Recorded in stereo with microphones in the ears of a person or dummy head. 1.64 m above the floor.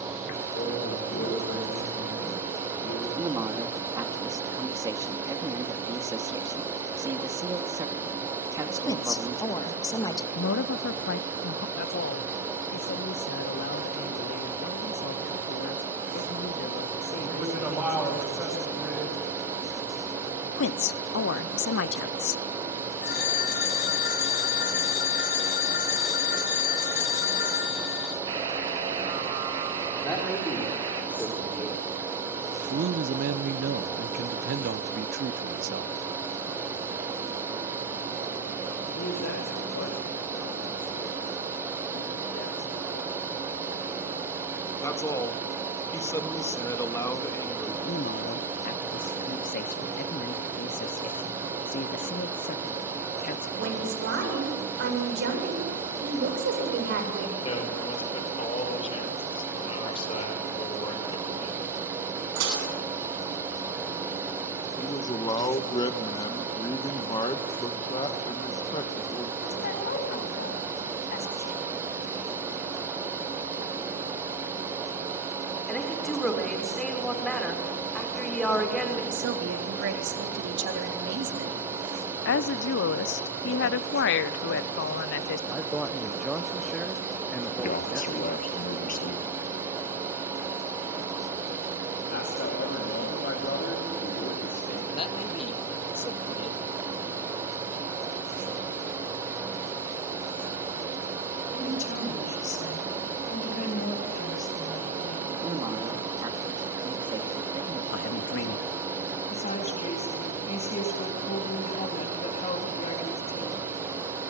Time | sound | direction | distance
0.5 | a man speaking | 50° left (ahead or behind) | 7.5 m
3.1 | a man speaking | 20° right (ahead or behind) | 2 m
8.8 | a woman speaking | 20° left (ahead or behind) | 2 m
10.3 | a woman speaking | 60° left (ahead or behind) | 0.9 m
11.8 | a man speaking | 55° left (ahead or behind) | 0.7 m
17.2 | a man speaking | 15° right (ahead or behind) | 9 m
20.6 | a woman speaking | 75° left (ahead or behind) | 0.6 m
23.0 | a phone ringing | 60° left (ahead or behind) | 3 m
28.3 | a buzzer | 30° right (ahead or behind) | 5 m
30.0 | a man speaking | 5° left (ahead or behind) | 4.5 m
32.7 | a man speaking | 60° right (ahead or behind) | 0.9 m
39.0 | a man speaking | 75° left (ahead or behind) | 3.5 m
44.8 | a man speaking | 15° left (ahead or behind) | 1.9 m
47.8 | a man speaking | 50° left (ahead or behind) | 1.1 m
53.6 | a woman speaking | 65° right (ahead or behind) | 7.5 m
57.4 | a man speaking | 35° left (ahead or behind) | 6 m
62.4 | dishes clattering | 80° right | 9 m
64.8 | a man speaking | 25° left (ahead or behind) | 1.7 m
69.4 | a woman speaking | 55° left (ahead or behind) | 5 m
75.7 | a woman speaking | 5° left (ahead or behind) | 4 m
79.1 | a woman speaking | 70° right (ahead or behind) | 3.5 m
82.2 | a woman speaking | 65° left (ahead or behind) | 0.7 m
85.5 | a man speaking | centre (ahead or behind) | 0.7 m
87.6 | a man speaking | 45° left (ahead or behind) | 1.9 m
92.1 | a man speaking | 55° left (ahead or behind) | 3.5 m
94.9 | a man speaking | 35° left (ahead or behind) | 1.8 m
101.5 | a woman speaking | 45° left (ahead or behind) | 8 m
105.4 | a man speaking | 25° right (ahead or behind) | 3 m
107.9 | a man speaking | 70° left (ahead or behind) | 2.5 m
109.3 | a woman speaking | 35° left (ahead or behind) | 3.5 m